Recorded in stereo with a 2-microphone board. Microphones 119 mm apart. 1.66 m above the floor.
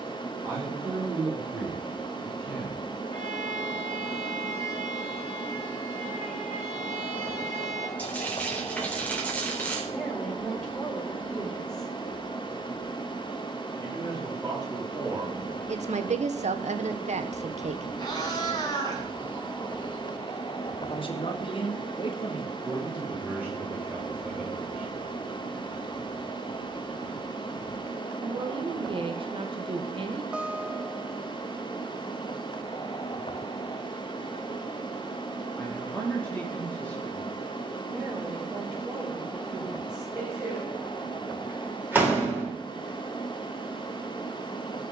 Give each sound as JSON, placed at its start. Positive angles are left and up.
{"t": 0.4, "sound": "a man speaking", "side_deg": -20, "distance_m": 8.5}
{"t": 3.1, "sound": "a violin", "side_deg": -70, "distance_m": 3.5}
{"t": 8.0, "sound": "frying", "side_deg": 10, "distance_m": 3.5}
{"t": 9.9, "sound": "a woman speaking", "side_deg": 5, "distance_m": 4.5}
{"t": 13.8, "sound": "a man speaking", "side_deg": -35, "distance_m": 5.0}
{"t": 15.7, "sound": "a woman speaking", "side_deg": -75, "distance_m": 1.2}
{"t": 18.0, "sound": "a cat meowing", "side_deg": 35, "distance_m": 3.0}
{"t": 20.8, "sound": "a man speaking", "side_deg": 50, "distance_m": 2.0}
{"t": 22.6, "sound": "a man speaking", "side_deg": -15, "distance_m": 8.0}
{"t": 28.2, "sound": "a woman speaking", "side_deg": -50, "distance_m": 1.9}
{"t": 30.3, "sound": "a guitar", "side_deg": -10, "distance_m": 1.0}
{"t": 35.6, "sound": "a man speaking", "side_deg": 15, "distance_m": 2.5}
{"t": 37.9, "sound": "a woman speaking", "side_deg": -15, "distance_m": 5.0}
{"t": 40.2, "sound": "a door slam", "side_deg": -15, "distance_m": 4.5}